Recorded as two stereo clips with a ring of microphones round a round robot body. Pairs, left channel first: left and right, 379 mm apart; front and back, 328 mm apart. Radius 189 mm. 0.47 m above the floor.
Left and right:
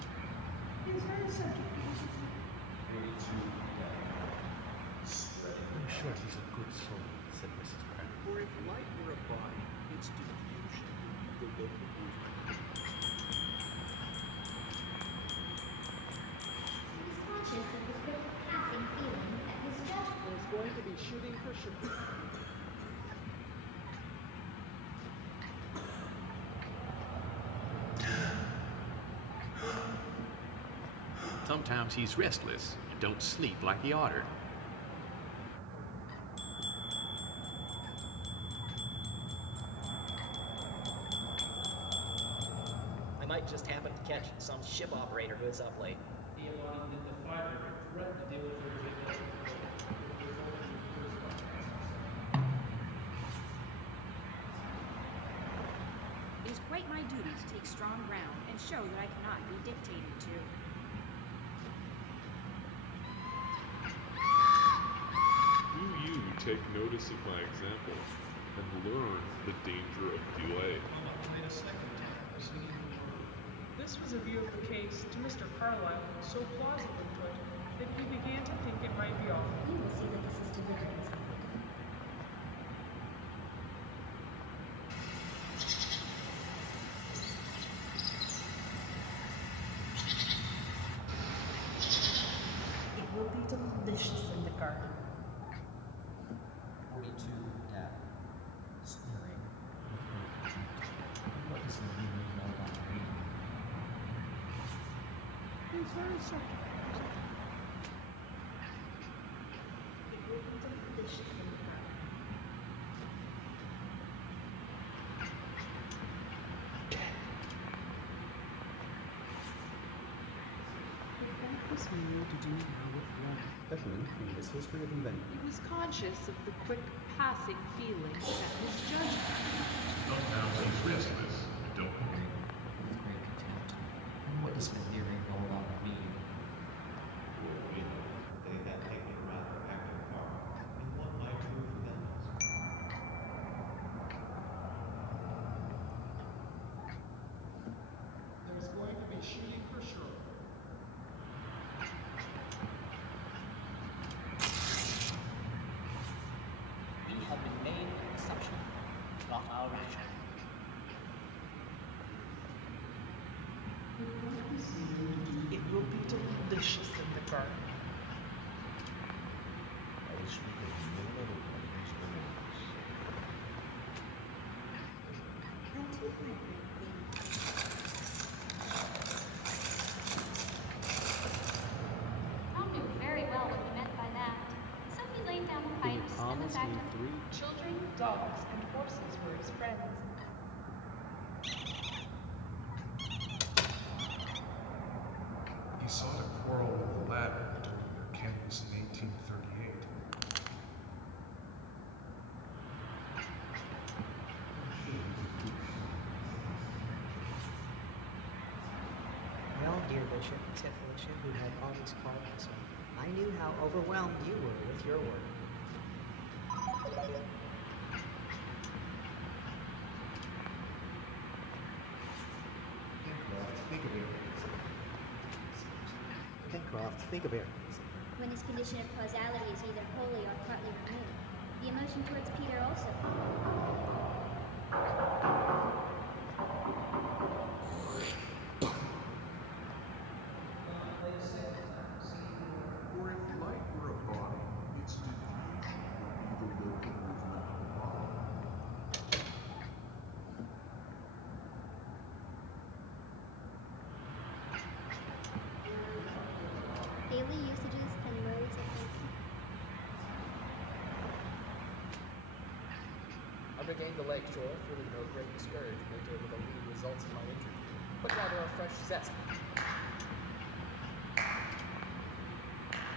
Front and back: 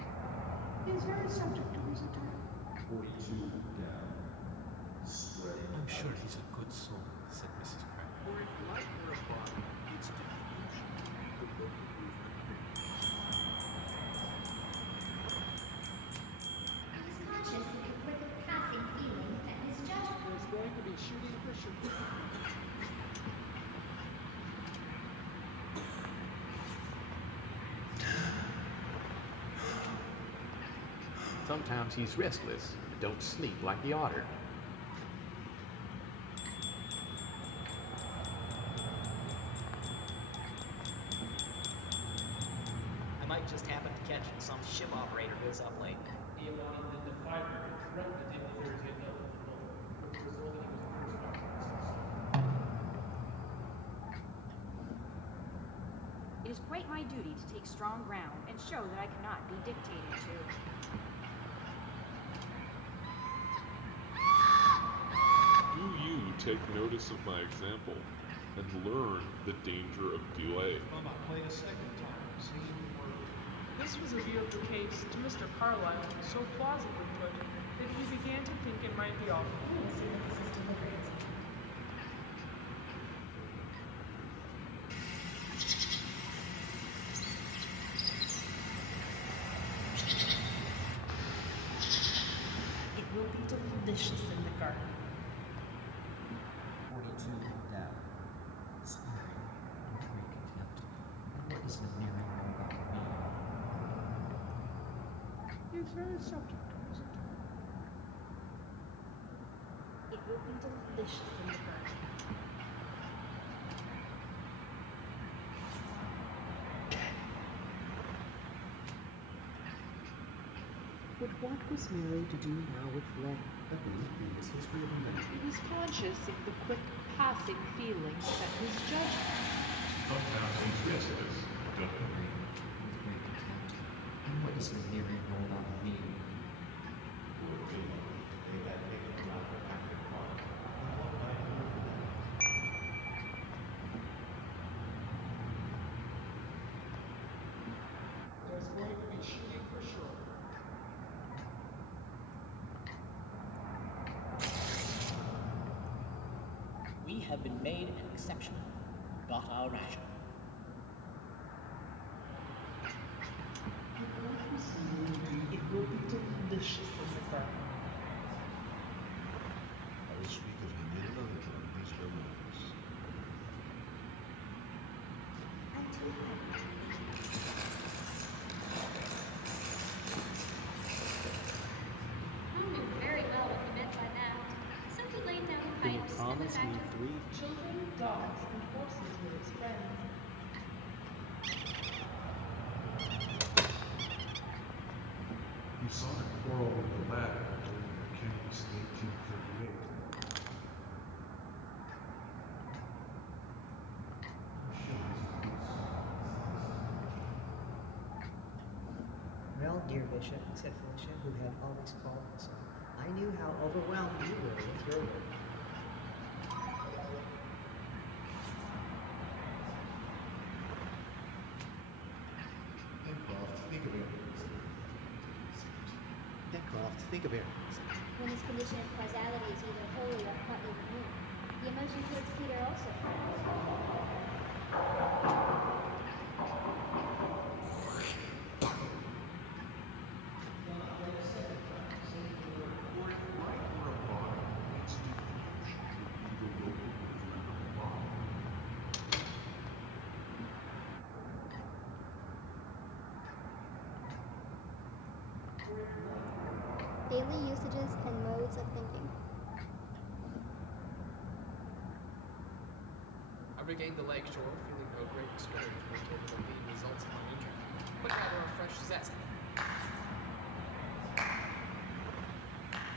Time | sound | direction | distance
0.8 | a man speaking | 160° left | 4.5 m
2.9 | a man speaking | 110° right | 8 m
5.7 | a man speaking | 175° right | 1.6 m
8.2 | a man speaking | 35° right | 1.3 m
12.8 | a bell | 100° left | 0.6 m
16.9 | a woman speaking | 165° left | 9.5 m
20.2 | a woman speaking | 5° right | 0.9 m
21.8 | a cough | 175° right | 5 m
28.0 | a gasp | 5° left | 7.5 m
31.4 | a man speaking | 75° right | 0.9 m
36.4 | a bell | straight ahead | 1.1 m
43.2 | a man speaking | 30° right | 1.4 m
46.4 | a man speaking | 160° right | 9.5 m
52.3 | a snare drum | 175° right | 1.3 m
56.4 | a woman speaking | 85° right | 1.1 m
63.0 | a scream | 135° left | 2.5 m
65.7 | a man speaking | 130° left | 1.0 m
70.9 | a man speaking | 35° right | 4 m
73.8 | a woman speaking | 30° left | 2 m
79.6 | a woman speaking | 35° right | 6 m
84.9 | a bird | 60° left | 2.5 m
91.1 | a bird | 40° right | 5 m
93.0 | a woman speaking | 5° right | 3 m
96.9 | a man speaking | 100° left | 3.5 m
99.0 | a man speaking | 5° left | 3 m
105.7 | a man speaking | 90° right | 0.8 m
110.1 | a woman speaking | 135° left | 1.9 m
116.9 | whispering | 20° right | 0.9 m
121.2 | a woman speaking | 100° left | 0.9 m
123.7 | a man speaking | straight behind | 1.6 m
125.3 | a woman speaking | 130° left | 1.4 m
128.2 | a toilet flushing | 15° right | 8.5 m
130.1 | a man speaking | 140° right | 6 m
132.0 | a man speaking | 50° right | 3.5 m
137.3 | a man speaking | 140° right | 8 m
142.4 | a chime | 85° left | 1.1 m
148.4 | a woman speaking | 145° right | 5 m
154.4 | tearing paper | 125° right | 0.9 m
157.0 | a man speaking | 65° left | 2.5 m
164.0 | a woman speaking | 155° left | 7 m
165.5 | a woman speaking | 110° right | 1.7 m
170.1 | a man speaking | 165° left | 2 m
175.7 | a woman speaking | 10° right | 8.5 m
177.1 | keys jangling | 110° right | 3 m
182.5 | a woman speaking | 120° left | 4 m
185.8 | a man speaking | 145° left | 0.8 m
187.3 | a woman speaking | 110° right | 2.5 m
191.4 | a squeak | straight behind | 0.5 m
193.4 | a door slam | 95° left | 1.2 m
195.8 | a man speaking | 85° right | 4 m
200.1 | a pop | 130° right | 1.1 m
204.6 | a man speaking | straight behind | 8 m
209.6 | a man speaking | 50° right | 1.4 m
216.5 | a ringtone | 100° right | 1.2 m
223.0 | a man speaking | 155° right | 4 m
226.5 | a man speaking | 165° left | 0.9 m
228.2 | a woman speaking | 125° right | 1.0 m
233.0 | knocking | 45° right | 5.5 m
237.6 | throat clearing | 15° right | 3.5 m
240.7 | a man speaking | 120° right | 9.5 m
242.9 | a man speaking | 170° left | 5.5 m
248.9 | a door slam | 25° right | 1.5 m
255.6 | a man speaking | 160° right | 9.5 m
257.1 | a woman speaking | 110° left | 1.0 m
263.6 | a man speaking | 170° left | 1.6 m
268.1 | a clap | 130° right | 6.5 m